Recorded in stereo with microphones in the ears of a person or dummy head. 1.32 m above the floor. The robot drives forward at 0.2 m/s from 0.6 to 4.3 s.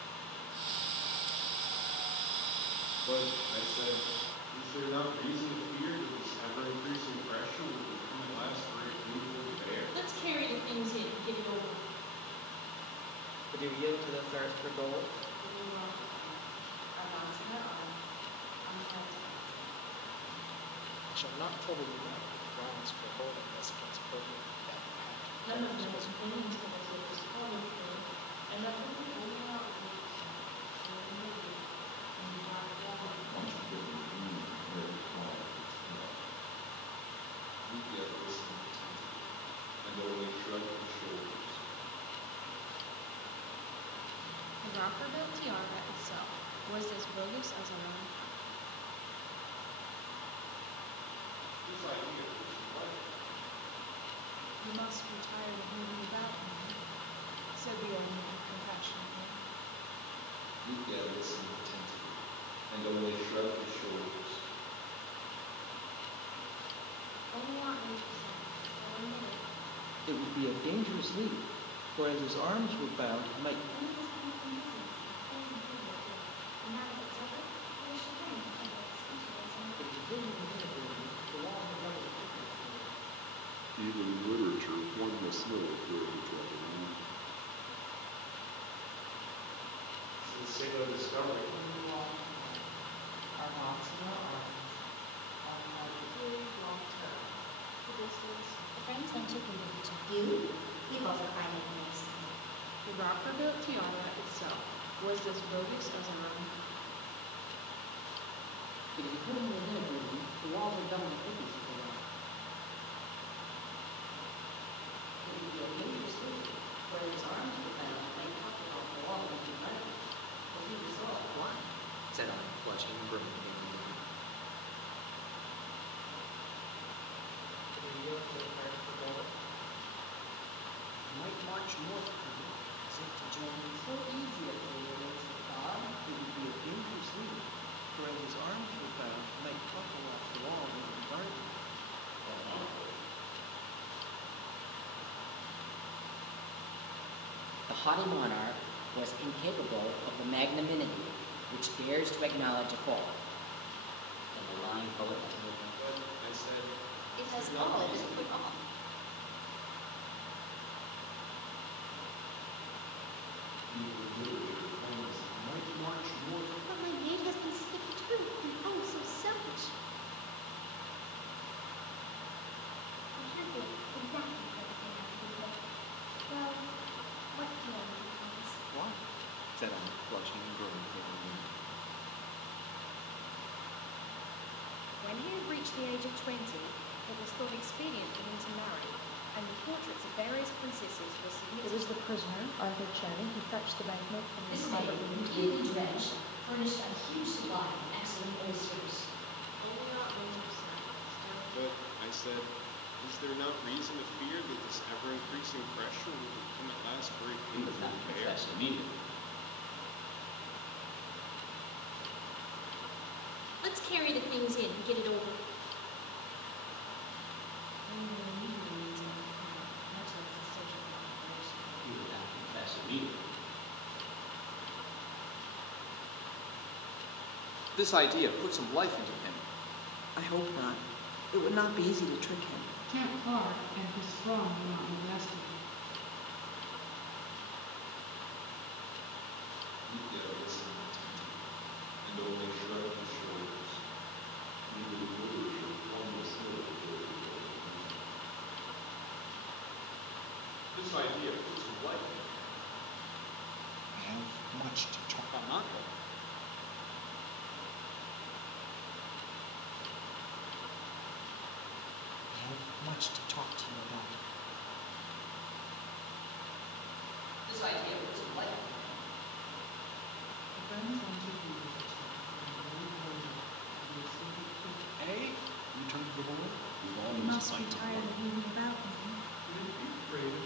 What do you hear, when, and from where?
3.1 s a man speaking: 15° left (ahead or behind), 1.0 m; by 9.8 s 10° left (ahead or behind), 1.3 m
9.9 s a woman speaking: 40° right (ahead or behind), 3 m
13.5 s a man speaking: 15° right (ahead or behind), 1.2 m
15.4 s a woman speaking: 50° right (ahead or behind), 3 m
21.1 s a man speaking: 35° left (ahead or behind), 0.6 m
25.4 s a woman speaking: 50° right (ahead or behind), 3 m
29.1 s a woman speaking: 40° left (ahead or behind), 2 m
33.2 s a man speaking: 45° left (ahead or behind), 1.4 m
37.7 s a man speaking: 40° right (ahead or behind), 1.7 m
44.6 s a woman speaking: 65° right (ahead or behind), 0.7 m
51.6 s a man speaking: 35° right (ahead or behind), 2.5 m
54.6 s a woman speaking: 50° right (ahead or behind), 0.8 m
60.6 s a man speaking: 85° right, 2 m
67.3 s a woman speaking: 30° left (ahead or behind), 1.6 m
70.1 s a woman speaking: 30° right (ahead or behind), 0.6 m
73.7 s a woman speaking: 45° right (ahead or behind), 3 m
79.8 s a man speaking: 15° right (ahead or behind), 1.3 m
83.8 s a man speaking: 70° right (ahead or behind), 0.6 m
90.2 s a man speaking: 45° right (ahead or behind), 3.5 m
91.5 s a woman speaking: 80° right, 2.5 m
96.0 s a woman speaking: 55° left (ahead or behind), 0.7 m
98.8 s a woman speaking: 35° left (ahead or behind), 0.7 m
100.1 s a woman speaking: 70° right (ahead or behind), 3 m
102.9 s a woman speaking: 55° right (ahead or behind), 0.8 m
109.0 s a man speaking: 20° right (ahead or behind), 2.0 m
115.2 s a woman speaking: 65° right (ahead or behind), 3 m
121.3 s a man speaking: 75° right (ahead or behind), 0.7 m
127.8 s a man speaking: 20° left (ahead or behind), 1.8 m
131.1 s a man speaking: 15° left (ahead or behind), 0.7 m
133.7 s a man speaking: 5° right (ahead or behind), 1.7 m
136.1 s a woman speaking: 55° right (ahead or behind), 0.6 m
142.2 s a man speaking: 65° right (ahead or behind), 3 m
147.7 s a man speaking: 35° right (ahead or behind), 0.5 m
154.3 s a man speaking: 30° left (ahead or behind), 1.4 m
155.8 s a man speaking: 65° right (ahead or behind), 1.8 m
157.2 s a woman speaking: 65° right (ahead or behind), 0.9 m
163.7 s a man speaking: 35° right (ahead or behind), 3.5 m
165.3 s a man speaking: 40° right (ahead or behind), 3 m
166.7 s a woman speaking: 75° right (ahead or behind), 0.8 m
173.1 s a woman speaking: 50° left (ahead or behind), 1.3 m
178.7 s a man speaking: 35° left (ahead or behind), 0.5 m
185.0 s a man speaking: 40° left (ahead or behind), 0.6 m
191.6 s a woman speaking: 20° left (ahead or behind), 0.5 m
194.5 s a woman speaking: 35° right (ahead or behind), 3.5 m
199.6 s a woman speaking: 65° right (ahead or behind), 1.2 m
201.5 s a man speaking: 50° left (ahead or behind), 0.6 m
207.6 s a man speaking: 85° left, 0.7 m
213.6 s a woman speaking: 65° left (ahead or behind), 0.7 m
217.9 s a woman speaking: 65° right (ahead or behind), 1.4 m
221.8 s a man speaking: 35° right (ahead or behind), 2.5 m
227.7 s a man speaking: 20° left (ahead or behind), 0.6 m
230.2 s a woman speaking: 60° left (ahead or behind), 0.6 m
232.9 s a woman speaking: 85° right, 1.3 m
239.9 s a man speaking: 45° right (ahead or behind), 2.5 m
244.7 s a man speaking: 80° right, 3 m
250.7 s a man speaking: 35° left (ahead or behind), 1.8 m
253.9 s a man speaking: 55° right (ahead or behind), 0.6 m
255.3 s a man speaking: 80° left, 0.5 m
262.3 s a man speaking: 35° left (ahead or behind), 0.8 m
267.5 s a man speaking: 60° right (ahead or behind), 3.5 m
270.6 s a woman speaking: 20° left (ahead or behind), 1.3 m
275.0 s a man speaking: 50° right (ahead or behind), 0.7 m
277.1 s a woman speaking: 65° right (ahead or behind), 0.9 m
279.5 s a man speaking: 10° left (ahead or behind), 1.8 m